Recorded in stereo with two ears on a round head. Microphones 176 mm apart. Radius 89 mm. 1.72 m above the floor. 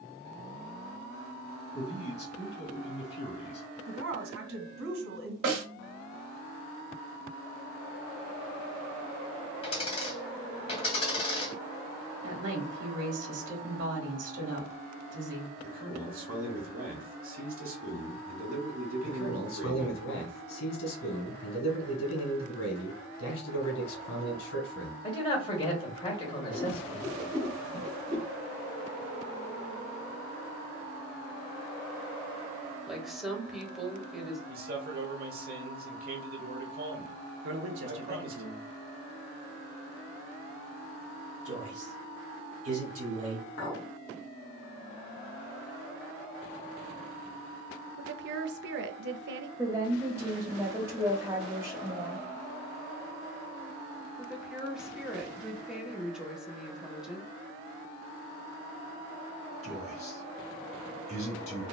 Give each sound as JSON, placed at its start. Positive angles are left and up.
{"t": 1.7, "sound": "a man speaking", "side_deg": 35, "distance_m": 2.0}
{"t": 3.9, "sound": "a woman speaking", "side_deg": -80, "distance_m": 1.9}
{"t": 5.4, "sound": "a snare drum", "side_deg": -75, "distance_m": 1.7}
{"t": 9.6, "sound": "a dropped coin", "side_deg": 30, "distance_m": 1.7}
{"t": 12.2, "sound": "a woman speaking", "side_deg": -65, "distance_m": 1.4}
{"t": 15.6, "sound": "a man speaking", "side_deg": -75, "distance_m": 1.6}
{"t": 19.0, "sound": "a man speaking", "side_deg": 80, "distance_m": 1.8}
{"t": 25.0, "sound": "a man speaking", "side_deg": 30, "distance_m": 1.7}
{"t": 26.5, "sound": "a whoosh", "side_deg": -40, "distance_m": 1.6}
{"t": 32.9, "sound": "a woman speaking", "side_deg": 0, "distance_m": 1.1}
{"t": 34.5, "sound": "a man speaking", "side_deg": -50, "distance_m": 1.2}
{"t": 37.4, "sound": "a man speaking", "side_deg": -65, "distance_m": 1.0}
{"t": 41.5, "sound": "a man speaking", "side_deg": -40, "distance_m": 1.0}
{"t": 43.6, "sound": "a clink", "side_deg": 60, "distance_m": 1.9}
{"t": 48.0, "sound": "a woman speaking", "side_deg": -60, "distance_m": 0.5}
{"t": 49.6, "sound": "a woman speaking", "side_deg": -10, "distance_m": 0.8}
{"t": 54.2, "sound": "a woman speaking", "side_deg": -5, "distance_m": 0.9}
{"t": 59.6, "sound": "a man speaking", "side_deg": 40, "distance_m": 2.0}